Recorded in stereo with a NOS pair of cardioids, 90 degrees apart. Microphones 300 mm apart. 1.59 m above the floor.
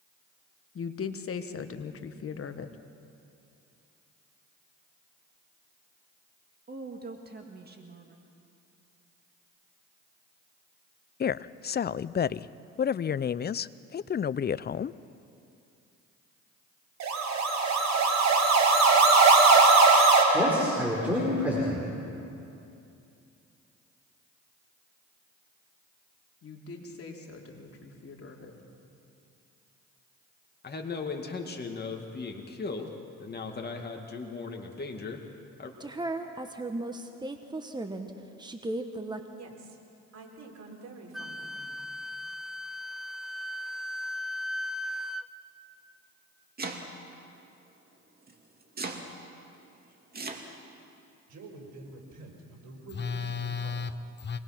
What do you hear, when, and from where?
0.8 s a woman speaking: 45° left, 1.4 m
6.7 s a woman speaking: 35° right, 1.9 m
11.2 s a woman speaking: 35° left, 0.5 m
17.0 s a siren: 65° right, 3.5 m
20.3 s a man speaking: 5° right, 4.5 m
26.4 s a woman speaking: 50° left, 3.5 m
30.6 s a man speaking: 35° left, 2 m
35.8 s a woman speaking: 15° right, 1.2 m
39.4 s a woman speaking: 60° right, 4 m
41.1 s a flute: straight ahead, 0.6 m
46.6 s chopping: 30° right, 2.5 m
51.3 s a man speaking: 65° right, 5.5 m
52.9 s a phone buzzing: 35° left, 0.8 m